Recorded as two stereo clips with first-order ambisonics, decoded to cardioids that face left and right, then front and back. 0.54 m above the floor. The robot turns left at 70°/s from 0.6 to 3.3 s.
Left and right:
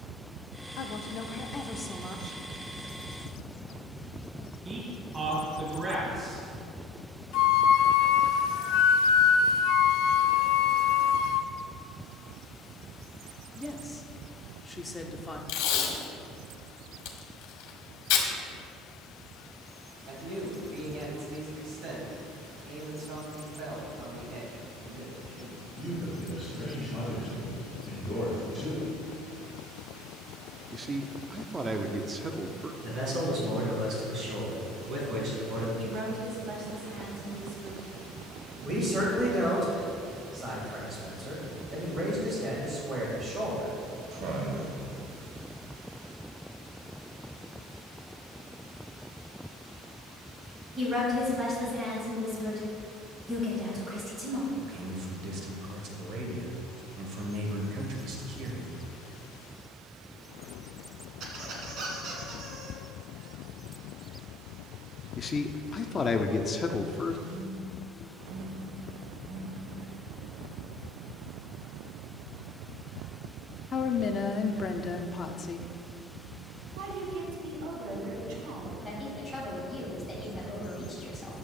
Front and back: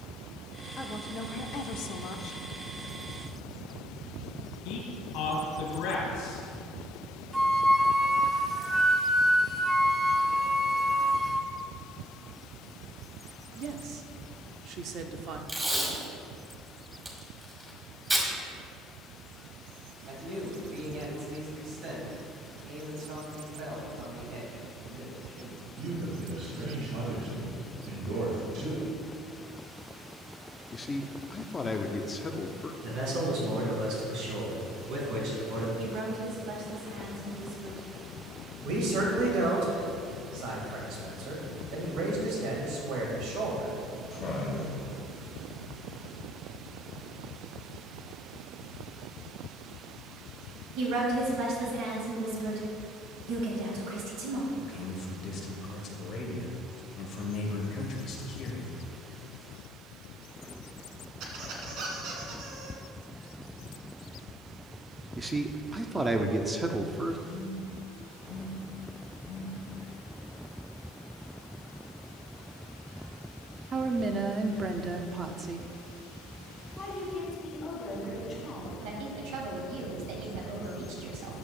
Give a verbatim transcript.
I want to know her ever so much. Eat off the grass. Yes, she said defiantly. At noon, being at his extent, Haven softly fell on the edge of the tree. You have been a strange mother to Dorothy, too. You see, I thought I would get settled first. The vessel was moored abreast of the shore, with which the portal... He rubbed his fleshless hands in his foot. We certainly don't, sighed Colonel Spencer. Then he raised his head and squared his shoulder. Try. He rubbed his fleshless hands and whispered, "You'll get down to Christie tomorrow." Coming from distant parts of Arabia and from neighboring countries to hear it. You see, I thought I would get settled first. How are Minna and Brenda and Potsy? Why do you give to be over a little child? I think the trouble with you is that you have overreached yourself.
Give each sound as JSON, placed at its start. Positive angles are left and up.
{"t": 0.8, "sound": "a woman speaking", "azimuth_deg": 85, "distance_m": 0.9}
{"t": 4.7, "sound": "a man speaking", "azimuth_deg": -20, "distance_m": 3.5}
{"t": 7.3, "sound": "a flute", "azimuth_deg": 105, "distance_m": 0.7}
{"t": 13.6, "sound": "a woman speaking", "azimuth_deg": 170, "distance_m": 0.9}
{"t": 15.5, "sound": "tape being pulled", "azimuth_deg": 100, "distance_m": 1.9}
{"t": 20.1, "sound": "a man speaking", "azimuth_deg": -135, "distance_m": 3.0}
{"t": 25.8, "sound": "a man speaking", "azimuth_deg": -170, "distance_m": 3.0}
{"t": 30.7, "sound": "a man speaking", "azimuth_deg": -40, "distance_m": 0.6}
{"t": 32.8, "sound": "a man speaking", "azimuth_deg": -140, "distance_m": 4.0}
{"t": 35.8, "sound": "a woman speaking", "azimuth_deg": -145, "distance_m": 3.5}
{"t": 38.6, "sound": "a man speaking", "azimuth_deg": -160, "distance_m": 3.0}
{"t": 44.1, "sound": "a man speaking", "azimuth_deg": -70, "distance_m": 3.0}
{"t": 50.8, "sound": "a woman speaking", "azimuth_deg": -160, "distance_m": 3.5}
{"t": 54.6, "sound": "a man speaking", "azimuth_deg": -55, "distance_m": 2.5}
{"t": 61.2, "sound": "a squeak", "azimuth_deg": -140, "distance_m": 2.5}
{"t": 65.2, "sound": "a man speaking", "azimuth_deg": 120, "distance_m": 0.6}
{"t": 67.3, "sound": "a phone buzzing", "azimuth_deg": -55, "distance_m": 3.0}
{"t": 73.7, "sound": "a woman speaking", "azimuth_deg": 130, "distance_m": 0.7}
{"t": 76.7, "sound": "a woman speaking", "azimuth_deg": -80, "distance_m": 3.5}
{"t": 78.8, "sound": "a woman speaking", "azimuth_deg": 175, "distance_m": 3.5}